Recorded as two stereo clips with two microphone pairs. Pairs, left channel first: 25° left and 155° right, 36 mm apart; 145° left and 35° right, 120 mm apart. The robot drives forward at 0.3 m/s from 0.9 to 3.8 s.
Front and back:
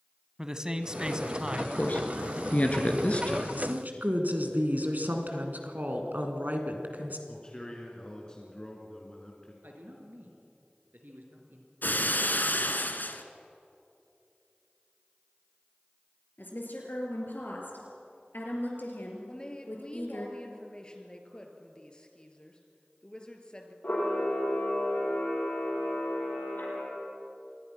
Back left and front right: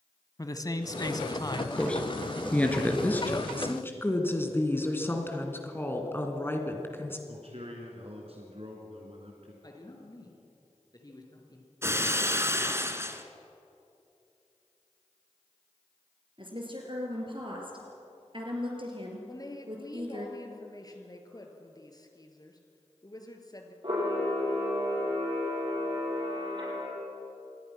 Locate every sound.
0.4 s a man speaking: 155° left, 1.3 m; by 1.7 s 160° left, 1.4 m
1.8 s a man speaking: 65° left, 3.5 m; by 3.5 s 75° left, 3.5 m
3.6 s a woman speaking: 145° right, 2.5 m
7.3 s a man speaking: 35° right, 3 m
9.6 s a man speaking: 160° right, 4 m
11.8 s breaking glass: 30° left, 1.3 m
16.4 s a woman speaking: 5° left, 4 m
19.3 s a woman speaking: 90° left, 3 m
23.8 s a camera shutter: 10° left, 6.5 m